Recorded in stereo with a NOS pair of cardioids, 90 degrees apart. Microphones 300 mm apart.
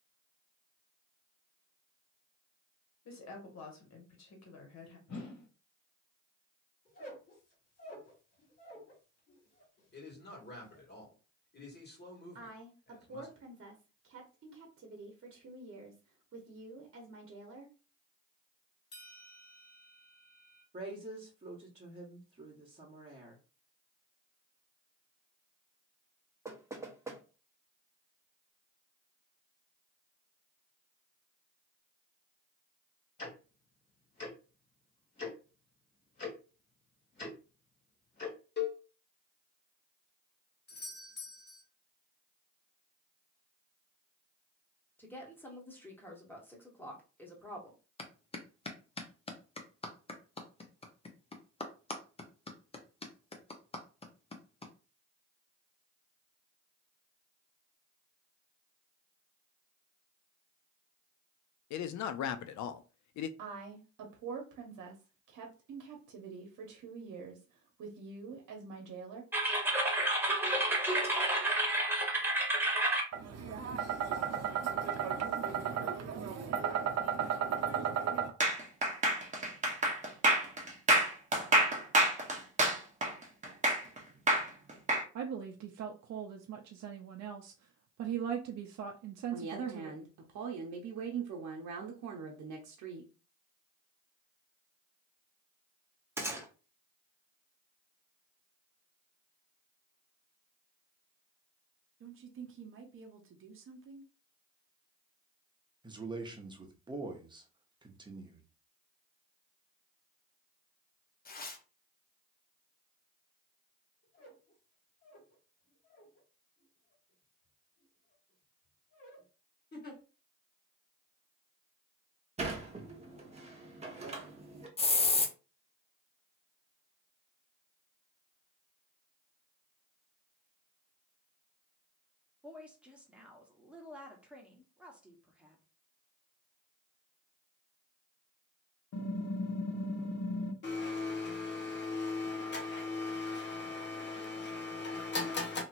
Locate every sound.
3.0 s a woman speaking: 65° left, 1.5 m
5.1 s a whoosh: 65° left, 1.6 m
6.8 s a squeak: 50° left, 1.9 m
9.9 s a man speaking: 35° left, 1.8 m
12.3 s a woman speaking: 45° right, 1.0 m
18.9 s a bell: 40° left, 2 m
20.7 s a woman speaking: 25° right, 1.2 m
26.4 s knocking: 10° right, 1.0 m
33.2 s ticking: 35° left, 2 m
38.6 s a cowbell: 35° left, 0.8 m
40.7 s a doorbell: 35° left, 1.1 m
45.0 s a woman speaking: 5° left, 1.3 m
48.0 s a clap: 20° left, 0.8 m
61.7 s a man speaking: 70° left, 0.5 m
63.4 s a woman speaking: 70° right, 0.9 m
69.3 s typing on a keyboard: 5° right, 1.4 m
73.1 s tapping: 60° right, 0.7 m
78.4 s a clap: 25° right, 1.0 m
85.2 s a woman speaking: 65° right, 0.5 m
89.3 s a woman speaking: 70° right, 0.7 m
96.2 s a gunshot: 10° right, 1.2 m
102.0 s a woman speaking: 45° right, 0.7 m
105.8 s a man speaking: 15° right, 1.0 m
111.2 s tearing paper: 30° left, 0.7 m
114.0 s a squeak: 45° left, 1.8 m
119.7 s a giggle: 30° left, 1.6 m
122.4 s a sliding door: 20° right, 1.0 m
124.8 s a hiss: 20° left, 0.5 m
132.4 s a woman speaking: 5° right, 1.1 m
138.9 s typing on a keyboard: 60° left, 0.9 m
140.6 s a blender: 40° left, 0.8 m